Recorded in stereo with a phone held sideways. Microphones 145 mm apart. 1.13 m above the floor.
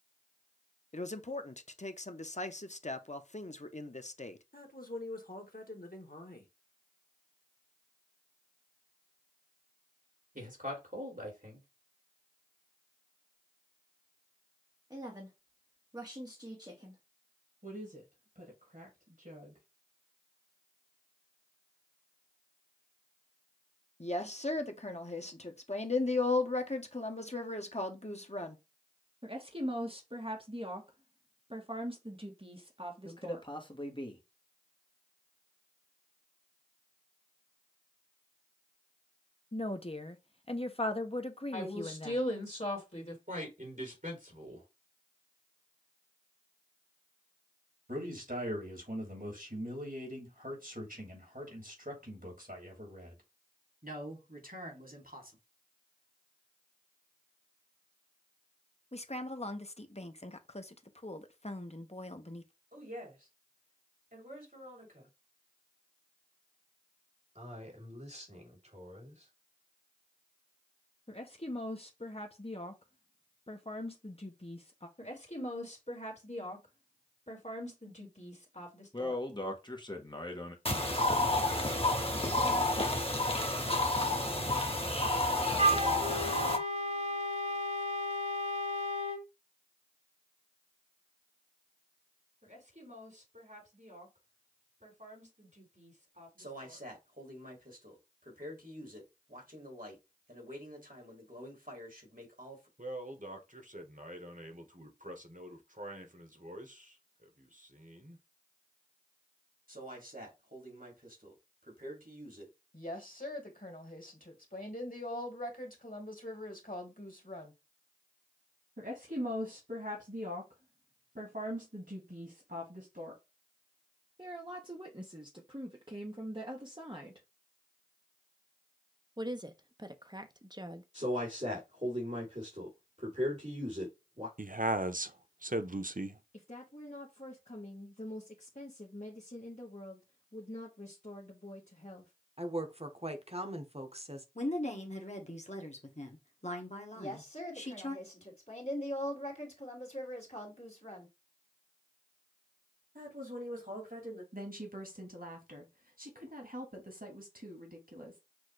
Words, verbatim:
It was important to take some decisive step while things were in this state. That was when he was hog-fed and living high. He has caught cold, I think. eleven. Russian stewed chicken. What is it but a cracked jug? Yes, sir, the colonel hastened to explain. In the old records, Columbus River is called Goose Run. For Eskimos, perhaps the Auk performs the duties of the Who store. Who could it possibly be? No, dear, and your father would agree I with you in that. I will steal in softly the quite indispensable. Brody's Diary is one of the most humiliating, heart-searching, and heart-instructing books I ever read. No, return was impossible. We scrambled along the steep banks and got closer to the pool that foamed and boiled beneath. Oh, yes. And where's Veronica? I am listening, Torres. For Eskimos, perhaps the Auk performs the duties of... For Eskimos, perhaps the Auk performs the duties of the... Well, doctor said night on it. For Eskimos, perhaps the Auk performs the duties of the... So I sat, holding my pistol, prepared to use it, watching the light, and awaiting the time when the glowing fire should make all... Well, doctor, said Knight, unable to repress a note of triumph in his voice. Have you seen? So I sat, holding my pistol, prepared to use it. Yes, sir, the colonel hastened to explain. In the old records, Columbus River is called Goose Run. For Eskimos, perhaps the Auk performs the duties of the stork. There are lots of witnesses to prove it came from the other side. What is it but a cracked jug? So I sat, holding my pistol, prepared to use it. What he has, said Lucy. If that were not forthcoming, the most expensive medicine in the world would not restore the boy to health. I work for quite common folks, says... When the dame had read these letters with him, line by line... Yes, sir, the she colonel hastened to explain. In the old records, Columbus River is called Goose Run. That was when he was hog-fed in the... Then she burst into laughter. She could not help it, the sight was too ridiculous.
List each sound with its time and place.
0.9 s a man speaking: 55° left (ahead or behind), 0.5 m
4.5 s a man speaking: 90° left, 1.3 m
10.3 s a man speaking: 70° right (ahead or behind), 2.5 m
14.9 s a woman speaking: 25° right (ahead or behind), 1.3 m
17.6 s a woman speaking: 70° right (ahead or behind), 1.9 m
24.0 s a woman speaking: 50° left (ahead or behind), 0.8 m
29.2 s a woman speaking: 40° right (ahead or behind), 1.3 m
33.0 s a man speaking: 35° left (ahead or behind), 1.2 m
39.5 s a woman speaking: 40° left (ahead or behind), 0.7 m
41.5 s a woman speaking: 50° left (ahead or behind), 1.9 m
43.3 s a man speaking: 65° right (ahead or behind), 3 m
47.9 s a man speaking: 75° right (ahead or behind), 2.5 m
53.8 s a man speaking: 85° right, 2.5 m
58.9 s a woman speaking: 45° left (ahead or behind), 0.7 m
62.7 s a woman speaking: 70° right (ahead or behind), 3.5 m
67.3 s a man speaking: 50° right (ahead or behind), 2.5 m
71.1 s a woman speaking: 45° left (ahead or behind), 0.7 m
75.0 s a woman speaking: 55° left (ahead or behind), 1.9 m
78.9 s a man speaking: 30° left (ahead or behind), 1.0 m
80.7 s a bird: 40° left (ahead or behind), 0.8 m
85.6 s a flute: 45° right (ahead or behind), 0.9 m
92.4 s a woman speaking: 60° right (ahead or behind), 4 m
96.4 s a man speaking: 75° right (ahead or behind), 2.5 m
102.8 s a man speaking: 65° right (ahead or behind), 1.1 m
109.7 s a man speaking: 80° right, 2.5 m
112.7 s a woman speaking: 70° left (ahead or behind), 1.8 m
118.8 s a woman speaking: 80° right, 1.6 m
124.2 s a woman speaking: 35° right (ahead or behind), 0.9 m
129.2 s a woman speaking: 30° right (ahead or behind), 0.7 m
130.9 s a man speaking: 60° right (ahead or behind), 2.5 m
134.4 s a man speaking: 70° right (ahead or behind), 0.5 m
136.3 s a woman speaking: 55° left (ahead or behind), 1.0 m
142.4 s a woman speaking: 45° right (ahead or behind), 0.8 m
144.3 s a woman speaking: 50° left (ahead or behind), 1.0 m
146.9 s a woman speaking: 55° left (ahead or behind), 2 m
152.9 s a man speaking: 75° right (ahead or behind), 3 m
154.3 s a woman speaking: 80° right, 1.3 m